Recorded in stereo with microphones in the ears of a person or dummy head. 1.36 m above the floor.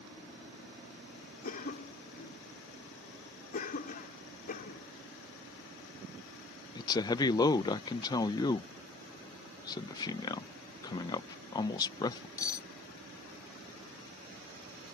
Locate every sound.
1.4 s a cough: 50° left (ahead or behind)
6.8 s a man speaking: 20° left (ahead or behind)
12.4 s cutlery clinking: 15° left (ahead or behind)